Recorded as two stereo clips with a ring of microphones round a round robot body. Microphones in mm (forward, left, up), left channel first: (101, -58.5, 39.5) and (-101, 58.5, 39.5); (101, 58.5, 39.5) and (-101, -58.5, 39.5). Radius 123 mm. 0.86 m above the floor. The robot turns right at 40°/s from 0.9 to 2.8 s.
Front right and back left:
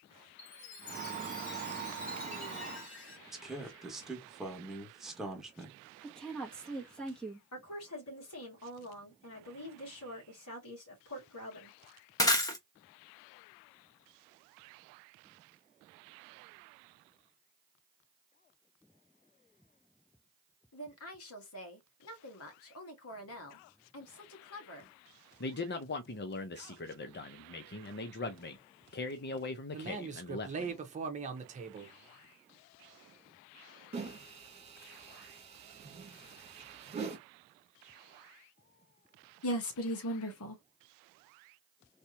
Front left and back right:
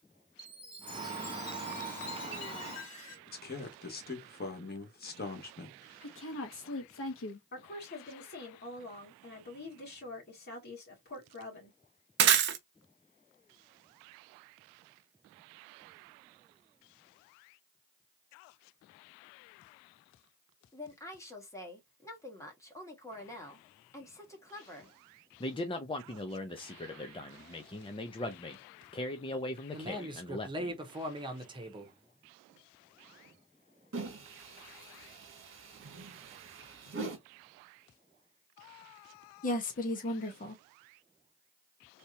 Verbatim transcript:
Its character stupefied me with astonishment. I cannot sleep, thank you. Our course has been the same all along, and I believe this shore is southeast of Port Gräuben. Then I shall say, nothing much, only Coronel. I'm such a clever. They did not want me to learn the secret of their diamond making, and they drugged me, carried me away from the, the cave, and left lay me. before me on the table. Yes, but he's wonderful.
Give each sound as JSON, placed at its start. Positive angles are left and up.
{"t": 0.4, "sound": "a chime", "azimuth_deg": -65, "distance_m": 1.7}
{"t": 3.3, "sound": "a man speaking", "azimuth_deg": 60, "distance_m": 1.3}
{"t": 6.0, "sound": "a woman speaking", "azimuth_deg": 55, "distance_m": 0.8}
{"t": 7.5, "sound": "a woman speaking", "azimuth_deg": -15, "distance_m": 2.0}
{"t": 12.2, "sound": "breaking glass", "azimuth_deg": -105, "distance_m": 0.6}
{"t": 20.7, "sound": "a woman speaking", "azimuth_deg": -45, "distance_m": 1.4}
{"t": 25.4, "sound": "a man speaking", "azimuth_deg": -30, "distance_m": 0.5}
{"t": 29.7, "sound": "a man speaking", "azimuth_deg": 160, "distance_m": 0.9}
{"t": 33.9, "sound": "a whoosh", "azimuth_deg": -155, "distance_m": 1.5}
{"t": 39.4, "sound": "a woman speaking", "azimuth_deg": -25, "distance_m": 0.8}